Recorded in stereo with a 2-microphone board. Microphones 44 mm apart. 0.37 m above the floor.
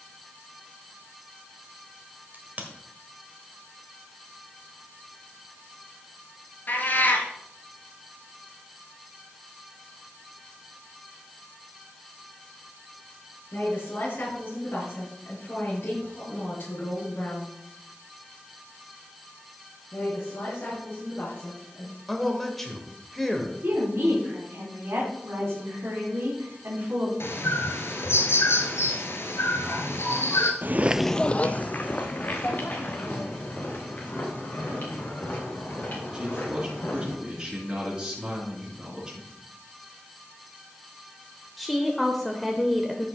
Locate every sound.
2.3 s a crack: 40° right (ahead or behind), 1.6 m
6.7 s a cat meowing: 45° left (ahead or behind), 1.8 m
13.5 s a woman speaking: 50° left (ahead or behind), 5.5 m
19.9 s a woman speaking: 50° left (ahead or behind), 5 m
22.1 s a man speaking: 5° left (ahead or behind), 1.6 m
23.6 s a woman speaking: 70° right (ahead or behind), 3 m
27.2 s a bird: 70° left (ahead or behind), 1.3 m
30.6 s footsteps: 45° right (ahead or behind), 0.5 m; by 37.1 s 45° left (ahead or behind), 8 m
36.1 s a man speaking: 25° right (ahead or behind), 4.5 m
41.6 s a woman speaking: centre (ahead or behind), 0.9 m